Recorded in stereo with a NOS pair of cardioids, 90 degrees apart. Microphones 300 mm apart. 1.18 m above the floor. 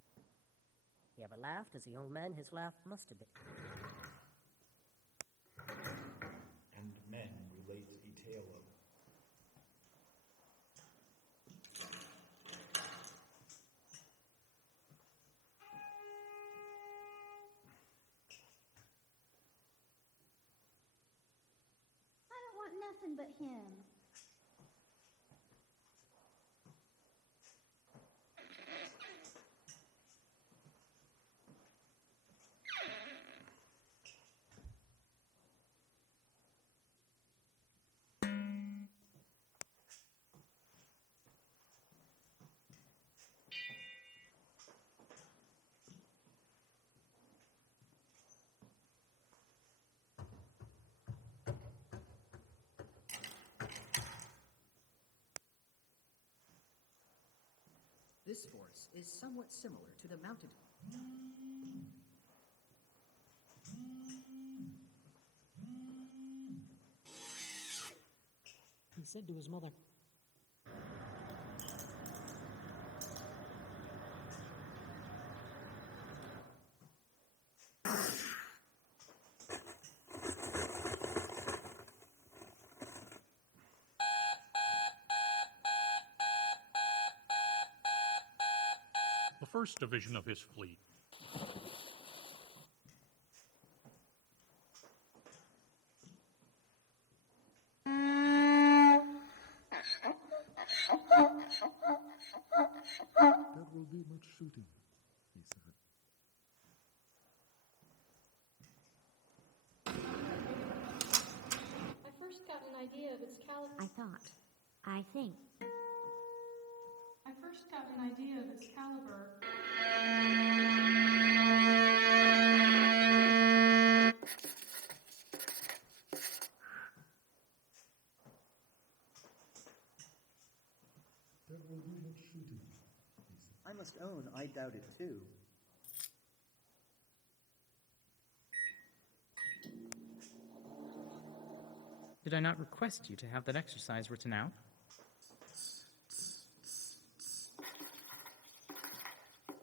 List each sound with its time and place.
1.2 s a man speaking: 10° right, 0.9 m
3.4 s a drawer: 5° left, 8.5 m
6.7 s a man speaking: 25° right, 5.5 m
11.6 s keys jangling: 20° right, 9.5 m
15.6 s a flute: 65° left, 4 m
22.3 s a woman speaking: straight ahead, 3 m
28.4 s a squeak: 35° right, 1.2 m
34.6 s a thud: 25° right, 1.3 m
38.2 s dishes clattering: 35° left, 0.7 m
43.5 s a bell: straight ahead, 1.0 m
50.2 s running footsteps: 45° left, 4.5 m
53.1 s keys jangling: 25° right, 5.5 m
58.3 s a man speaking: 50° left, 2 m
60.8 s a phone buzzing: 70° right, 6 m
67.0 s a zipper: straight ahead, 1.7 m
69.0 s a man speaking: 20° left, 1.0 m
70.7 s a bird: 40° right, 9 m
77.8 s a gunshot: 50° left, 1.1 m
79.5 s cutlery clinking: 10° left, 1.7 m
84.0 s an alarm clock: 20° left, 1.1 m
89.4 s a man speaking: 55° right, 0.6 m
91.1 s a splash: 15° left, 0.5 m
97.9 s a shout: 30° left, 1.6 m
103.5 s a man speaking: 55° left, 0.9 m
109.9 s a door slam: 55° right, 1.7 m
112.0 s a woman speaking: 20° right, 6 m
113.8 s a woman speaking: 55° right, 0.8 m
115.6 s a guitar: 35° left, 1.4 m
117.2 s a woman speaking: 65° right, 8.5 m
119.4 s a violin: 30° right, 0.6 m
124.2 s writing: 30° right, 0.7 m
126.6 s breathing: 55° right, 1.6 m
131.5 s a man speaking: 30° right, 6 m
133.7 s a man speaking: 10° left, 2.5 m
135.8 s keys jangling: 40° left, 0.7 m
138.5 s a microwave: 15° right, 0.7 m
142.2 s a man speaking: 35° left, 0.7 m
145.2 s a hiss: 45° right, 6.5 m
147.6 s writing: 5° left, 5.5 m